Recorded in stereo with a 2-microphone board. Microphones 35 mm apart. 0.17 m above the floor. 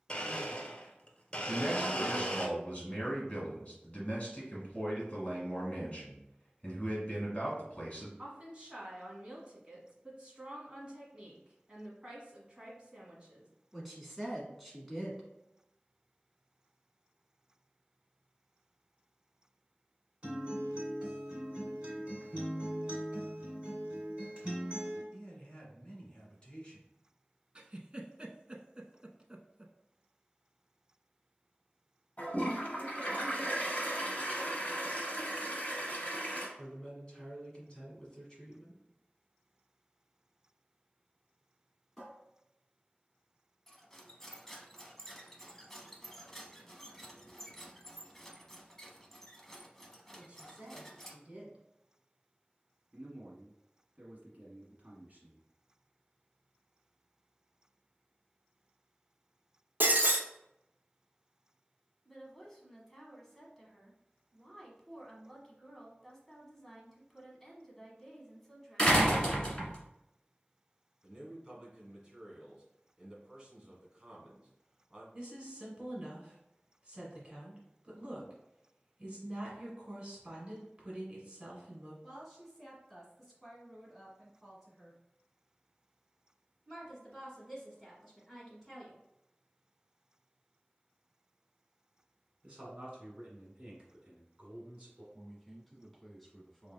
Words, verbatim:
The next witness called was Mary Billings, the domestic employed at the Langmore mansion, and who had been about the place of often shy on meal tickets, but strong on technique and the price of tripe sandwiches. What she said, she did. He had had many habitations. Were the men entirely content with their treatment? What she said, she did. In the morning, there was the getting of the time machine. But a voice from the tower said to her, "Why, poor unlucky girl, dost thou design to put an end to thy days in so dreadful?" The New Republican materials in the persons of the Commons on This is simple enough, said the Count, but look, is not your correspondent putting itself in motion? While she sat thus, the squire rode up and called to her. "Martha's the boss of this establishment, I can tell you." This ought not to be written in ink, but in a golden spot. When we came to the place where the fire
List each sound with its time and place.
0.1 s a blender: 30° left (ahead or behind), 0.8 m
1.5 s a man speaking: 35° left (ahead or behind), 1.7 m
8.2 s a woman speaking: 30° right (ahead or behind), 1.3 m
13.7 s a woman speaking: 5° left (ahead or behind), 1.3 m
20.2 s a guitar: 30° right (ahead or behind), 2.0 m
25.1 s a man speaking: 25° left (ahead or behind), 1.6 m
27.6 s a giggle: 30° right (ahead or behind), 0.5 m
32.2 s a toilet flushing: 40° left (ahead or behind), 1.1 m
36.6 s a man speaking: 25° left (ahead or behind), 1.3 m
42.0 s a cupboard door: 10° left (ahead or behind), 2.0 m
43.7 s cutlery clinking: 10° left (ahead or behind), 0.6 m
50.1 s a woman speaking: 35° right (ahead or behind), 1.3 m
52.9 s a man speaking: 50° right (ahead or behind), 1.5 m
59.8 s breaking glass: 60° right (ahead or behind), 1.1 m
62.0 s a woman speaking: 10° left (ahead or behind), 1.0 m
68.8 s a door slam: 25° left (ahead or behind), 1.5 m
71.0 s a man speaking: 20° right (ahead or behind), 1.5 m
75.1 s a woman speaking: 20° right (ahead or behind), 1.6 m
82.0 s a woman speaking: 5° left (ahead or behind), 1.6 m
86.7 s a woman speaking: 5° right (ahead or behind), 1.3 m
92.4 s a man speaking: 30° right (ahead or behind), 1.7 m
95.1 s a man speaking: 10° left (ahead or behind), 1.6 m